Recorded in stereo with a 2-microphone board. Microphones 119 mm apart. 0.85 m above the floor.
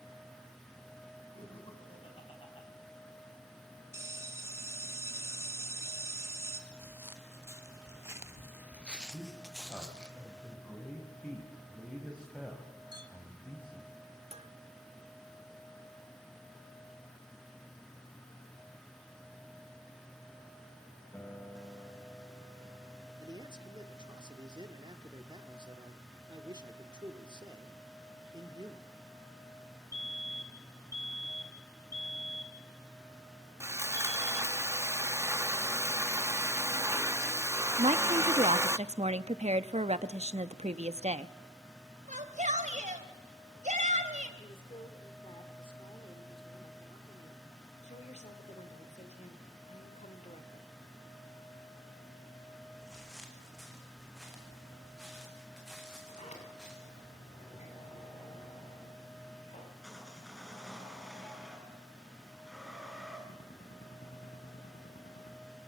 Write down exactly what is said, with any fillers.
In and after their battles that I, I wish I could truly say, inhuman. Mike came to the office next morning prepared for a repetition of the previous day. I'll kill you! Get out of here! He was told that the small lady was going to come after you. Show yourself a good one and say to him, I'm coming directly.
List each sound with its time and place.
1.4 s laughter: 45° left (ahead or behind), 8 m
3.9 s a bell: 25° right (ahead or behind), 2.5 m
6.7 s footsteps: 20° right (ahead or behind), 2.5 m; by 10.1 s 5° left (ahead or behind), 2 m
9.1 s a man speaking: 10° left (ahead or behind), 4 m
12.9 s a clink: 35° right (ahead or behind), 2.5 m
14.3 s dishes clattering: 60° right (ahead or behind), 1.4 m
21.1 s a guitar: 20° left (ahead or behind), 4.5 m
23.2 s a man speaking: 35° right (ahead or behind), 1.9 m
29.9 s a fire alarm: 35° right (ahead or behind), 2.5 m
33.6 s sawing: 25° right (ahead or behind), 0.7 m
37.8 s a woman speaking: 60° right (ahead or behind), 1.1 m
42.1 s a shout: 85° right, 3.5 m
44.4 s a woman speaking: 45° left (ahead or behind), 3.5 m
47.8 s a woman speaking: 70° left (ahead or behind), 3 m
52.8 s footsteps: 5° left (ahead or behind), 4 m; by 57.1 s 5° right (ahead or behind), 6.5 m
56.1 s a sliding door: 65° left (ahead or behind), 7.5 m
59.8 s sawing: centre (ahead or behind), 9.5 m
63.3 s a gunshot: 75° left (ahead or behind), 6 m